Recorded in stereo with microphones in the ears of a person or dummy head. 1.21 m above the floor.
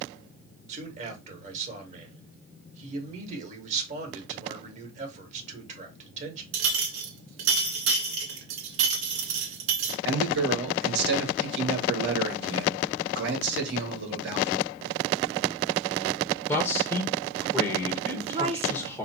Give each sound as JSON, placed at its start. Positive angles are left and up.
{"t": 0.7, "sound": "a man speaking", "side_deg": -40, "distance_m": 1.6}
{"t": 6.5, "sound": "a clink", "side_deg": -80, "distance_m": 1.8}
{"t": 10.1, "sound": "a man speaking", "side_deg": -65, "distance_m": 1.4}
{"t": 16.5, "sound": "a man speaking", "side_deg": 15, "distance_m": 0.9}
{"t": 18.0, "sound": "a woman speaking", "side_deg": -35, "distance_m": 0.6}